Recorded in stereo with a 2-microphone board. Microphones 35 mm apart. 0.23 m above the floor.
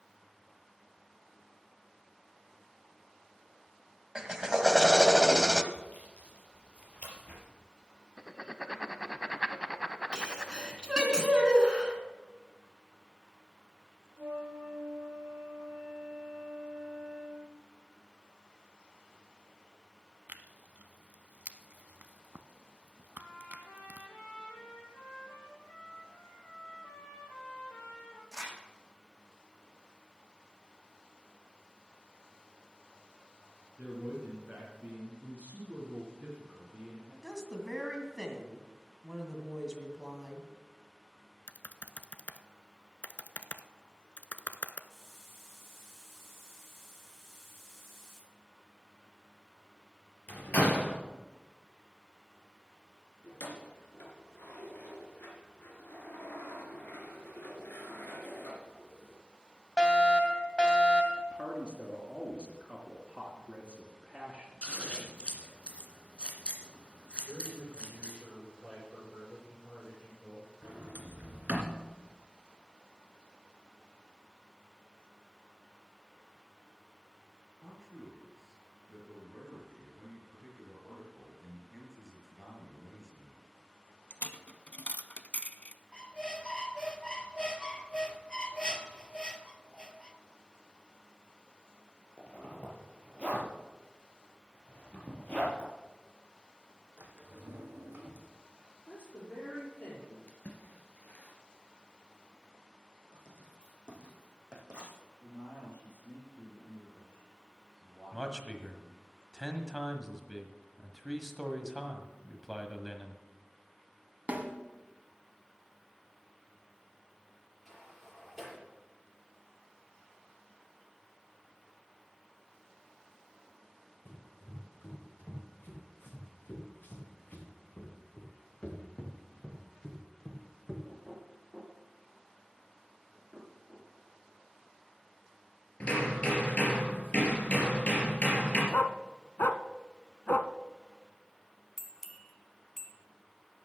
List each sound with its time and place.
4.2 s a drill: 20° right (ahead or behind), 0.8 m
5.7 s sawing: 40° left (ahead or behind), 4 m
8.2 s writing: 5° right (ahead or behind), 0.5 m
10.1 s a sneeze: 20° right (ahead or behind), 3 m
14.2 s a flute: 65° right (ahead or behind), 3.5 m
20.3 s tearing paper: 55° right (ahead or behind), 0.7 m
23.1 s a trumpet: 90° left, 5 m
28.3 s crumpling: 5° left (ahead or behind), 7 m
33.8 s a man speaking: 35° right (ahead or behind), 3 m
37.2 s a woman speaking: 10° right (ahead or behind), 2 m
41.5 s typing on a keyboard: 50° left (ahead or behind), 0.6 m
44.9 s a hiss: 10° left (ahead or behind), 7.5 m
50.3 s a door slam: 55° left (ahead or behind), 3.5 m
53.2 s keys jangling: 70° left (ahead or behind), 2.5 m
59.8 s a fire alarm: 20° left (ahead or behind), 2.5 m
61.2 s a man speaking: 30° right (ahead or behind), 2.5 m
64.6 s scissors: 30° left (ahead or behind), 2.5 m
67.2 s a man speaking: 10° left (ahead or behind), 7.5 m
70.6 s a sliding door: 50° right (ahead or behind), 2.5 m
77.6 s a man speaking: 5° left (ahead or behind), 4 m
84.1 s a dropped coin: 45° left (ahead or behind), 0.5 m
85.9 s a squeak: 30° left (ahead or behind), 0.7 m
92.2 s a zipper: 40° left (ahead or behind), 3 m
97.0 s a drawer: 65° right (ahead or behind), 2.5 m
98.9 s a woman speaking: 65° left (ahead or behind), 6.5 m
100.3 s a splash: 50° left (ahead or behind), 2.5 m
103.1 s writing: 25° right (ahead or behind), 4.5 m
105.2 s a man speaking: 75° left (ahead or behind), 5 m
108.1 s a man speaking: centre (ahead or behind), 1.4 m
114.3 s a snare drum: 45° right (ahead or behind), 1.8 m
117.7 s a sliding door: centre (ahead or behind), 6.5 m
124.0 s running footsteps: 75° left (ahead or behind), 6.5 m; by 130.8 s 5° left (ahead or behind), 3 m
130.9 s knocking: 15° right (ahead or behind), 3 m
135.8 s hammering: 40° left (ahead or behind), 3.5 m
138.7 s a dog barking: 70° left (ahead or behind), 0.6 m
141.8 s a bell: 10° left (ahead or behind), 1.2 m